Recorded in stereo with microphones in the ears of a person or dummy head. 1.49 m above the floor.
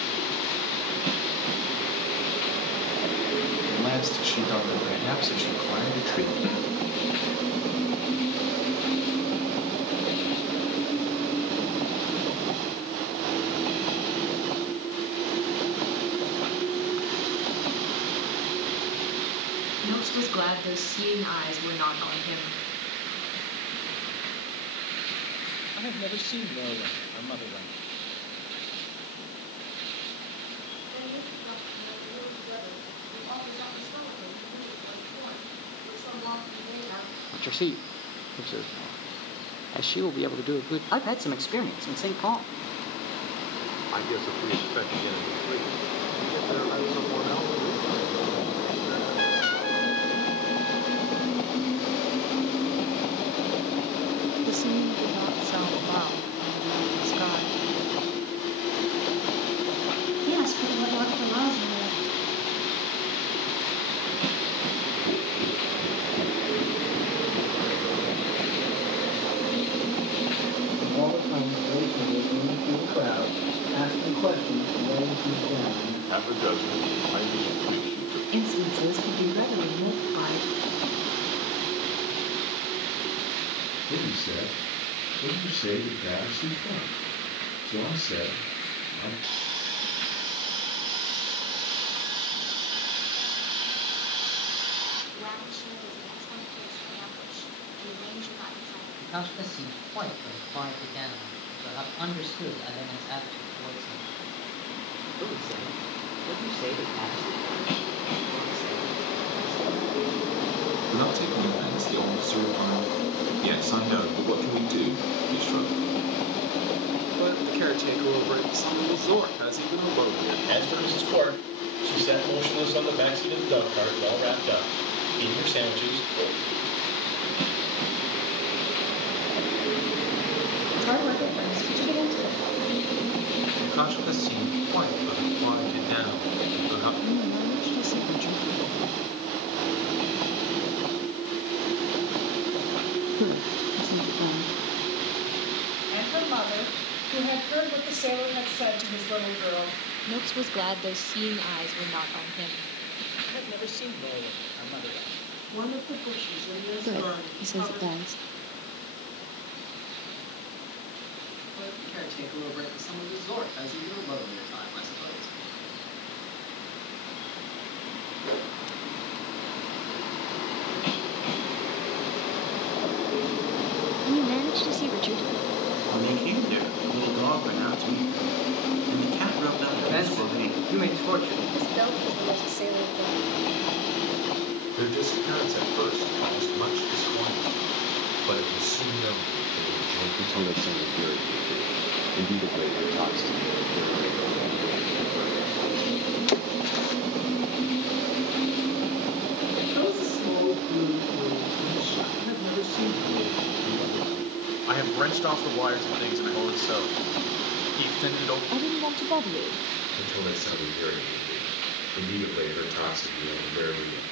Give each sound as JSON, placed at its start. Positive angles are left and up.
{"t": 3.7, "sound": "a man speaking", "side_deg": 0, "distance_m": 7.0}
{"t": 6.4, "sound": "a snare drum", "side_deg": -10, "distance_m": 5.0}
{"t": 19.8, "sound": "a woman speaking", "side_deg": -90, "distance_m": 5.0}
{"t": 25.8, "sound": "a man speaking", "side_deg": 30, "distance_m": 1.9}
{"t": 30.9, "sound": "a woman speaking", "side_deg": -65, "distance_m": 4.5}
{"t": 37.3, "sound": "a man speaking", "side_deg": 25, "distance_m": 0.8}
{"t": 40.9, "sound": "a man speaking", "side_deg": 20, "distance_m": 0.8}
{"t": 43.9, "sound": "a man speaking", "side_deg": 25, "distance_m": 1.4}
{"t": 48.9, "sound": "a trumpet", "side_deg": 75, "distance_m": 1.1}
{"t": 54.5, "sound": "a woman speaking", "side_deg": -75, "distance_m": 0.6}
{"t": 60.3, "sound": "a woman speaking", "side_deg": -15, "distance_m": 8.5}
{"t": 65.0, "sound": "tapping", "side_deg": -50, "distance_m": 5.0}
{"t": 70.8, "sound": "a man speaking", "side_deg": -35, "distance_m": 6.5}
{"t": 76.1, "sound": "a man speaking", "side_deg": -25, "distance_m": 1.6}
{"t": 78.3, "sound": "a woman speaking", "side_deg": -65, "distance_m": 1.5}
{"t": 83.9, "sound": "a man speaking", "side_deg": 30, "distance_m": 8.0}
{"t": 89.2, "sound": "sawing", "side_deg": -25, "distance_m": 1.7}
{"t": 95.1, "sound": "a woman speaking", "side_deg": 0, "distance_m": 5.5}
{"t": 99.0, "sound": "a man speaking", "side_deg": -5, "distance_m": 4.0}
{"t": 105.2, "sound": "a man speaking", "side_deg": -20, "distance_m": 5.0}
{"t": 110.9, "sound": "a man speaking", "side_deg": -70, "distance_m": 5.0}
{"t": 117.2, "sound": "a man speaking", "side_deg": -80, "distance_m": 1.7}
{"t": 120.5, "sound": "a man speaking", "side_deg": -35, "distance_m": 7.0}
{"t": 126.2, "sound": "a whoosh", "side_deg": 30, "distance_m": 7.0}
{"t": 130.7, "sound": "a woman speaking", "side_deg": -20, "distance_m": 3.5}
{"t": 133.6, "sound": "a man speaking", "side_deg": -80, "distance_m": 3.5}
{"t": 137.0, "sound": "a woman speaking", "side_deg": 80, "distance_m": 0.6}
{"t": 143.2, "sound": "a woman speaking", "side_deg": -65, "distance_m": 0.7}
{"t": 145.9, "sound": "a woman speaking", "side_deg": -30, "distance_m": 7.5}
{"t": 150.1, "sound": "a woman speaking", "side_deg": -30, "distance_m": 0.9}
{"t": 153.3, "sound": "a man speaking", "side_deg": 55, "distance_m": 2.0}
{"t": 155.5, "sound": "a woman speaking", "side_deg": -90, "distance_m": 4.5}
{"t": 156.8, "sound": "a woman speaking", "side_deg": -45, "distance_m": 1.2}
{"t": 161.6, "sound": "a man speaking", "side_deg": 10, "distance_m": 8.0}
{"t": 168.2, "sound": "a whoosh", "side_deg": -25, "distance_m": 6.0}
{"t": 174.1, "sound": "a woman speaking", "side_deg": 0, "distance_m": 0.6}
{"t": 175.9, "sound": "a man speaking", "side_deg": -90, "distance_m": 4.5}
{"t": 179.7, "sound": "a man speaking", "side_deg": -30, "distance_m": 5.5}
{"t": 181.5, "sound": "a woman speaking", "side_deg": -55, "distance_m": 3.0}
{"t": 184.8, "sound": "a man speaking", "side_deg": -80, "distance_m": 7.5}
{"t": 190.2, "sound": "a man speaking", "side_deg": -30, "distance_m": 1.3}
{"t": 196.3, "sound": "a splash", "side_deg": 50, "distance_m": 0.7}
{"t": 199.8, "sound": "a woman speaking", "side_deg": -60, "distance_m": 8.5}
{"t": 202.2, "sound": "a man speaking", "side_deg": -65, "distance_m": 1.8}
{"t": 204.7, "sound": "a man speaking", "side_deg": 15, "distance_m": 1.8}
{"t": 208.5, "sound": "a woman speaking", "side_deg": -30, "distance_m": 0.6}
{"t": 210.0, "sound": "a man speaking", "side_deg": -60, "distance_m": 6.0}